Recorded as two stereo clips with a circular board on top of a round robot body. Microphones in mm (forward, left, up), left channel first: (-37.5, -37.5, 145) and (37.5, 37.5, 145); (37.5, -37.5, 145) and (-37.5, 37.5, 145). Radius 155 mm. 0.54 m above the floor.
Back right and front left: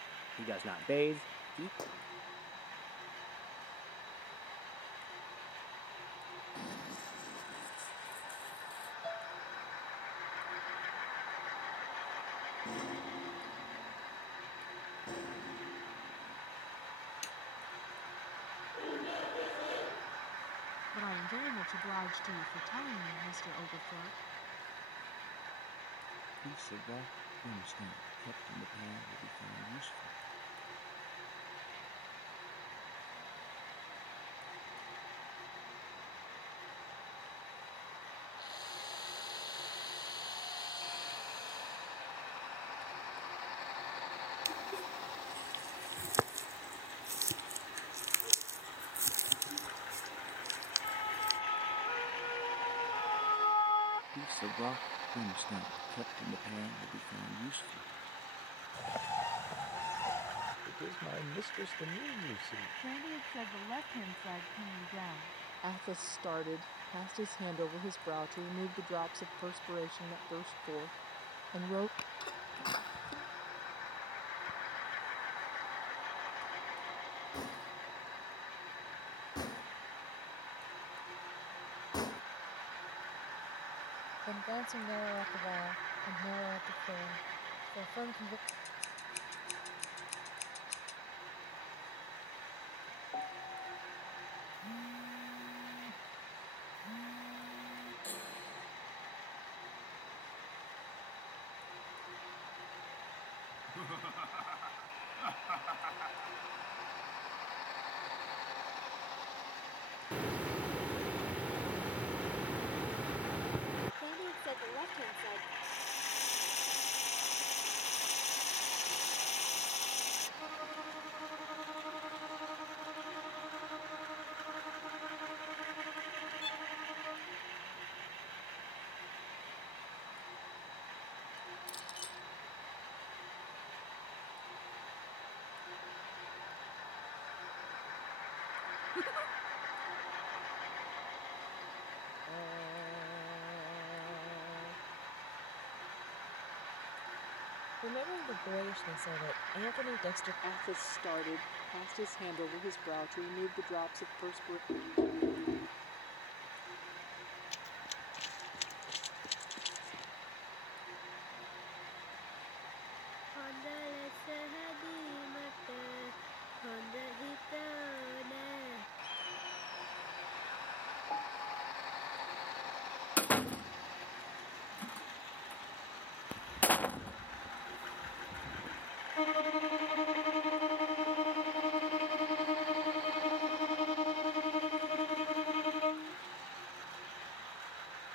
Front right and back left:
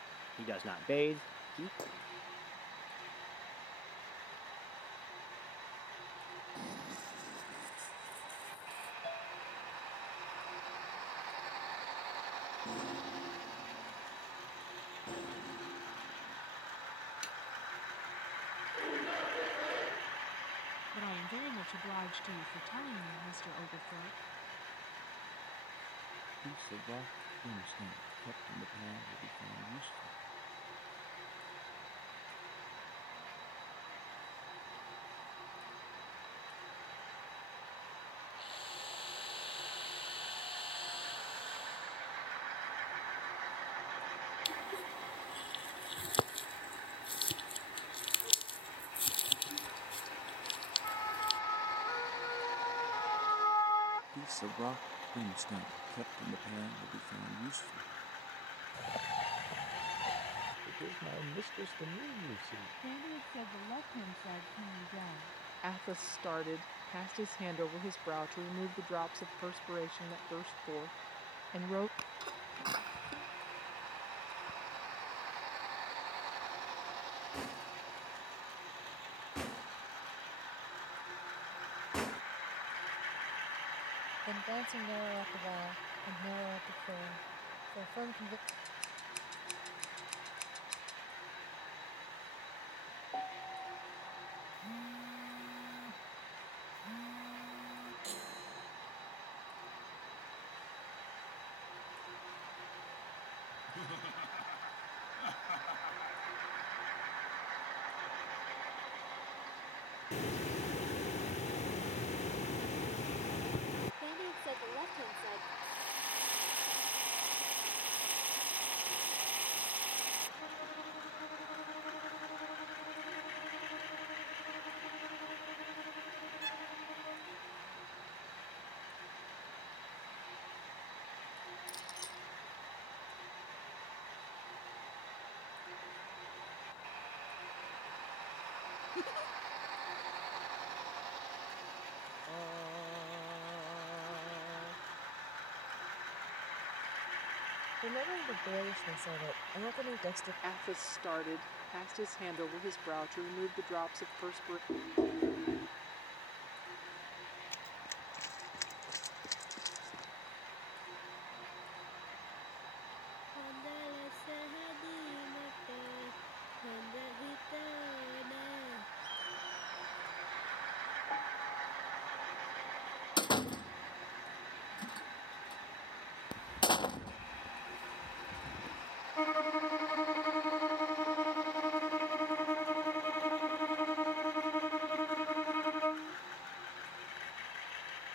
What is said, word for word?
He does not bathe. He... But I am very much obliged to you for telling me, Mister Oglethorpe. Piece of rock, brimstone, kept in the pond will be found useful. Piece of rock, brimstone, kept in the pan will be found useful. It is my mistress the moon, you see. Candy said the left-hand side coming down. Athos started, passed his hand over his brow to remove the drops of perspiration that burst forth, and wrote, Then glancing narrow at the wall and narrow at the floor, for a firm conviction. Said the left-hand side. Remembering the boyishness of it, Anthony Dexter Athos started, passed his hand over his brow to remove the drops of perspiration.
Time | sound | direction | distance
0.4 | a man speaking | 15° left | ?
1.8 | a gunshot | 85° right | ?
6.5 | running footsteps | straight behind | ?
9.0 | a piano | 55° right | ?
12.7 | a rattle | 85° right | ?
17.2 | a snare drum | 145° right | ?
18.7 | a shout | 145° right | ?
20.9 | a woman speaking | 75° right | ?
26.4 | a man speaking | 150° right | ?
38.4 | a drill | 80° right | ?
44.5 | crushing | 15° right | ?
50.8 | a siren | 100° right | ?
54.1 | a man speaking | 110° left | ?
58.7 | a bird | 70° right | ?
60.7 | a man speaking | 135° left | ?
62.8 | a woman speaking | 35° right | ?
65.6 | a woman speaking | 60° left | ?
72.0 | a sneeze | straight behind | ?
77.3 | knocking | 125° right | ?
84.3 | a woman speaking | 175° left | ?
88.5 | scissors | 140° right | ?
93.1 | a piano | 120° right | ?
94.5 | a phone buzzing | 135° right | ?
98.0 | a chime | 150° left | ?
103.5 | laughter | 30° right | ?
110.1 | a hiss | 30° right | ?
114.0 | a woman speaking | straight behind | ?
115.6 | a drill | 150° right | ?
120.4 | a violin | 45° right | ?
126.4 | a violin | 165° right | ?
131.7 | a clink | 95° right | ?
138.9 | a giggle | 60° right | ?
142.3 | singing | 115° right | ?
147.8 | a woman speaking | 160° right | ?
150.4 | a woman speaking | 140° right | ?
154.7 | knocking | 105° right | ?
157.5 | running footsteps | 115° right | ?
163.3 | singing | 55° right | ?
168.9 | laughter | straight behind | ?
171.1 | a piano | 80° right | ?
173.2 | a door slam | 65° right | ?
179.2 | a violin | 115° right | ?